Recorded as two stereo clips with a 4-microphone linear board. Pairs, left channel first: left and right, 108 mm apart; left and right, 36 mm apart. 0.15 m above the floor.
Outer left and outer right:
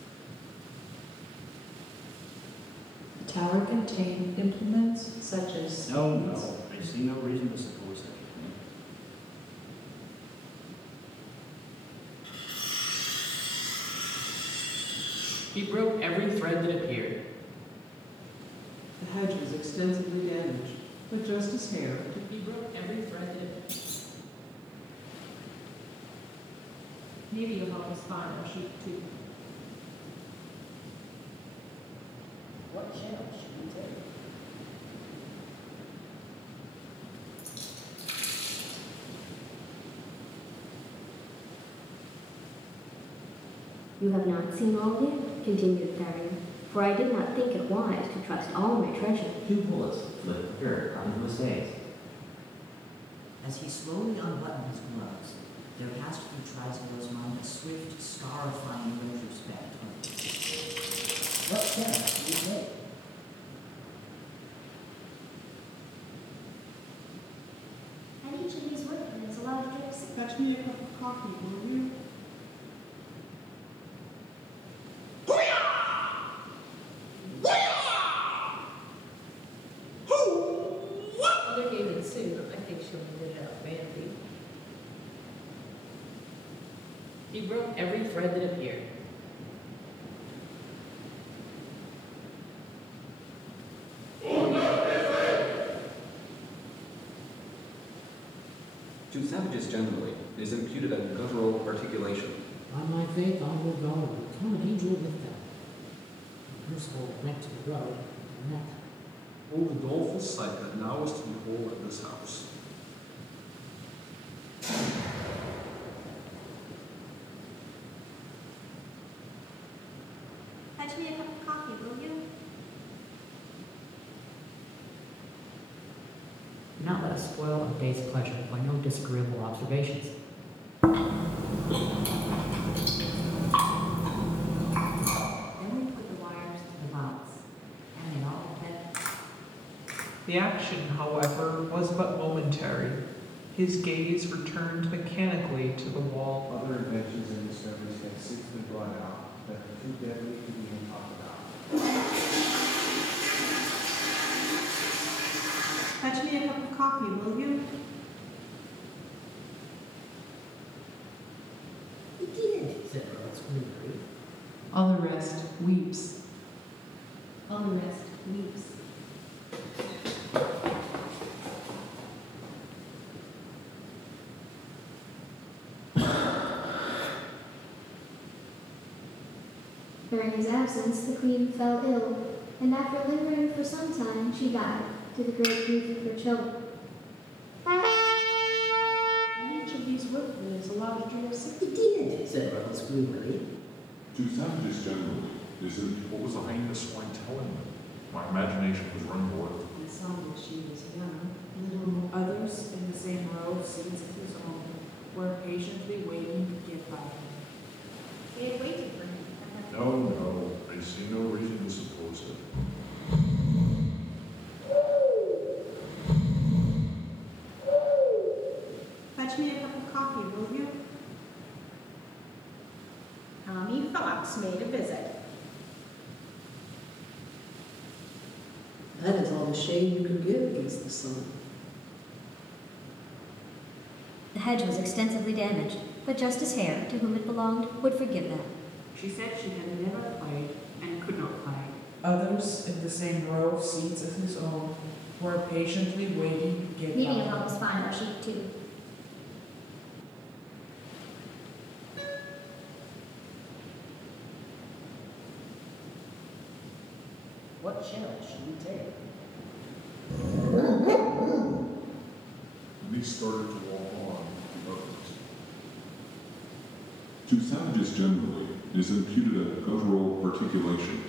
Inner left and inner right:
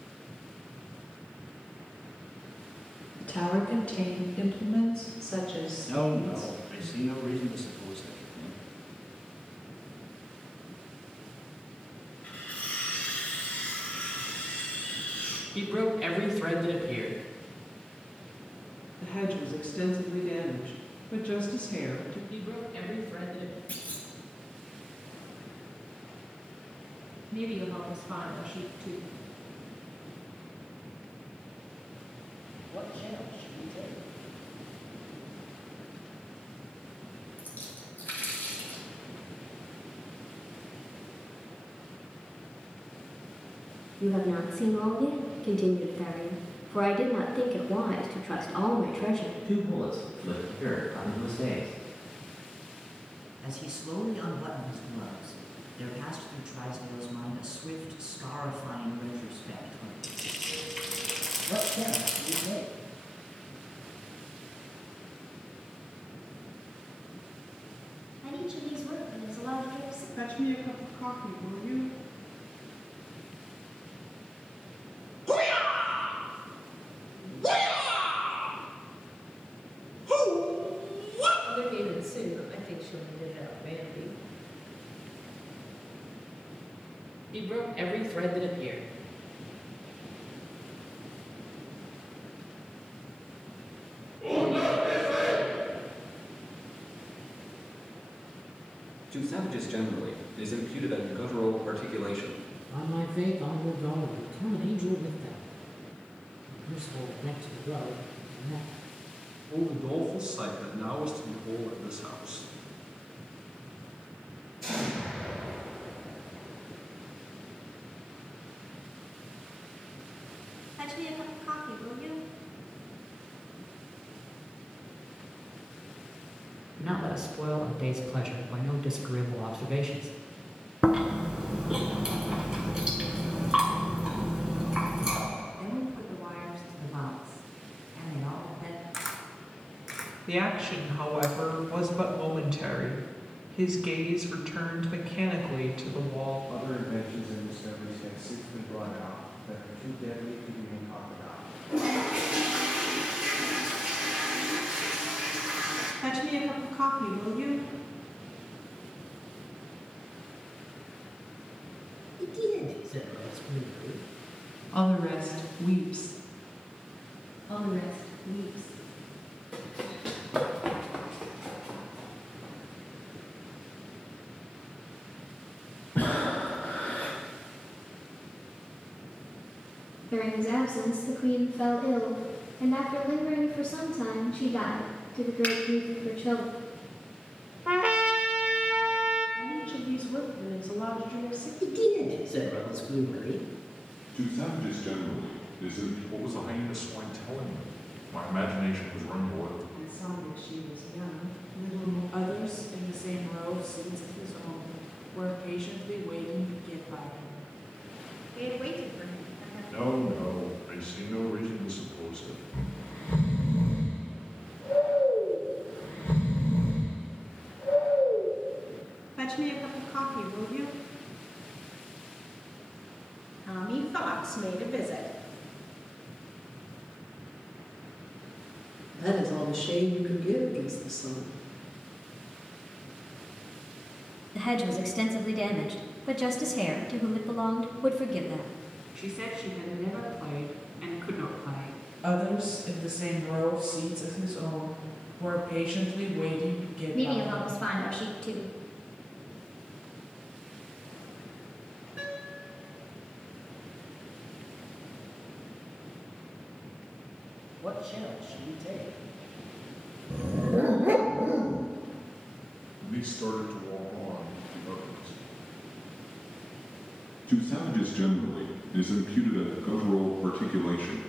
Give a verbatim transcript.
The tower contained implements such as spades. No, no, I see no reason to suppose that. He broke every thread that appeared. The hedge was extensively damaged, but Justice Hare. He broke every thread that appeared. Maybe you'll help us find our sheep too. What channel should we take? You have not seen all yet, continued Tharian, for I did not think it wise to trust all my treasure. Two bullets flicked dirt onto his face. As he slowly unbuttoned his gloves, there passed through Trisdale's mind a swift, scarifying retrospect. What chance do you take? At each of these workers, a lot of gifts. Fetch me a cup of coffee, will you? Other game ensued. I think she only did it out of vanity. He broke every thread that appeared. To savages generally, it is imputed a guttural articulation. On my faith, I will go and become an angel with them. The crucible went to the road, and that. Oh, the doleful sight that now is to behold in this house. Fetch me a cup of coffee, will you? Do not let us spoil a day's pleasure by no disagreeable observations. The action, however, was but momentary. His gaze returned mechanically to the wall. Other inventions and discoveries have since been brought out that are too deadly to even talk about. Fetch me a cup of coffee, will you? He did, said Rose wearily. All the rest weeps. All the rest weeps. During his absence, the queen fell ill, and after lingering for some time, she died, to the great grief of her children. And each of these workers allowed to dress. He did, said Ruggles gloomily. To savages generally, is it what was the heinous one telling me? My imagination was running wild. I saw that she was young. Little others in the same row, sitting at his home, were patiently waiting to get by him. They had waited for him. No, no, I see no reason to suppose it. Fetch me a cup of coffee, will you? Tommy Fox made a visit. That is all the shade you could give against the sun. The hedge was extensively damaged, but Justice Hare, to whom it belonged, would forgive that. She said she had never played and could not play. Others in the same row of seats as his own were patiently waiting to get Maybe you'll help us find our sheep too. What channel should we take? We started to walk on the others. To savages generally, is imputed a guttural articulation.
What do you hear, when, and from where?
3.2 s a woman speaking: 55° left (ahead or behind), 2.5 m; by 6.9 s 5° right (ahead or behind), 3.5 m
5.9 s a man speaking: 15° left (ahead or behind), 1.2 m
12.2 s cutlery clinking: 55° left (ahead or behind), 1.3 m
15.6 s a man speaking: 10° right (ahead or behind), 1.2 m
19.0 s a woman speaking: 35° left (ahead or behind), 2.5 m
22.3 s a man speaking: 25° left (ahead or behind), 1.9 m
23.7 s a clunk: 55° left (ahead or behind), 1.0 m
27.3 s a woman speaking: 30° right (ahead or behind), 1.9 m
32.7 s a man speaking: 45° left (ahead or behind), 2.5 m
37.4 s a splash: 80° left, 1.9 m
44.0 s a woman speaking: 10° left (ahead or behind), 1.0 m
49.4 s a man speaking: 25° left (ahead or behind), 2.5 m
53.4 s a man speaking: 30° right (ahead or behind), 1.8 m
60.0 s frying: 5° left (ahead or behind), 0.7 m
61.5 s a man speaking: 40° left (ahead or behind), 1.6 m
68.2 s a woman speaking: 25° right (ahead or behind), 1.3 m
70.2 s a woman speaking: 55° left (ahead or behind), 3 m
75.3 s a shout: 5° left (ahead or behind), 1.9 m
81.5 s a woman speaking: 5° right (ahead or behind), 1.3 m
87.3 s a man speaking: 15° right (ahead or behind), 2.5 m
94.2 s a shout: 5° right (ahead or behind), 1.3 m
99.1 s a man speaking: 10° left (ahead or behind), 2 m
102.7 s a man speaking: 25° right (ahead or behind), 2.5 m
109.5 s a man speaking: 30° right (ahead or behind), 1.2 m
114.6 s an explosion: centre (ahead or behind), 2.5 m
120.8 s a woman speaking: 25° right (ahead or behind), 1.2 m
126.8 s a man speaking: 20° right (ahead or behind), 1.1 m
130.8 s chewing: 20° right (ahead or behind), 1.4 m
135.6 s a woman speaking: 15° right (ahead or behind), 1.5 m
138.9 s a camera shutter: 5° right (ahead or behind), 0.6 m
140.3 s a woman speaking: 20° right (ahead or behind), 1.1 m
146.5 s a man speaking: 15° left (ahead or behind), 3 m
151.7 s a toilet flushing: 30° right (ahead or behind), 1.5 m
156.0 s a woman speaking: 25° right (ahead or behind), 1.6 m
162.2 s a man speaking: 15° right (ahead or behind), 1.4 m
164.7 s a woman speaking: 35° left (ahead or behind), 1.3 m
167.5 s a woman speaking: 55° left (ahead or behind), 2.5 m
169.5 s running footsteps: 5° left (ahead or behind), 1.2 m; by 172.5 s 20° right (ahead or behind), 3 m
175.9 s breathing: 70° left (ahead or behind), 1.8 m
180.1 s a woman speaking: 30° left (ahead or behind), 1.2 m
185.4 s a finger snap: 50° left (ahead or behind), 1.8 m
187.7 s a trumpet: 45° right (ahead or behind), 0.6 m
189.4 s a woman speaking: 40° left (ahead or behind), 2.5 m
191.6 s a man speaking: 30° left (ahead or behind), 1.6 m
194.1 s a man speaking: 35° left (ahead or behind), 3 m
196.1 s a man speaking: 5° left (ahead or behind), 2.0 m
199.7 s a woman speaking: 60° left (ahead or behind), 2.5 m
202.1 s a woman speaking: 15° left (ahead or behind), 1.2 m
208.3 s a woman speaking: 25° left (ahead or behind), 1.8 m
209.7 s a man speaking: 25° left (ahead or behind), 1.6 m
212.5 s snoring: 85° left, 1.6 m
219.2 s a woman speaking: 30° left (ahead or behind), 1.6 m
223.5 s a woman speaking: 10° left (ahead or behind), 1.6 m
229.0 s a woman speaking: 10° left (ahead or behind), 2.5 m
234.3 s a woman speaking: 5° left (ahead or behind), 1.0 m
238.9 s a woman speaking: 20° right (ahead or behind), 1.6 m
242.0 s a woman speaking: 20° right (ahead or behind), 3 m
246.9 s a woman speaking: 30° left (ahead or behind), 1.9 m
252.0 s a guitar: 40° right (ahead or behind), 2 m
257.6 s a man speaking: 5° right (ahead or behind), 1.0 m
260.1 s a dog barking: 70° right (ahead or behind), 0.8 m
262.8 s a man speaking: 40° left (ahead or behind), 2.5 m
267.3 s a man speaking: 55° left (ahead or behind), 2.5 m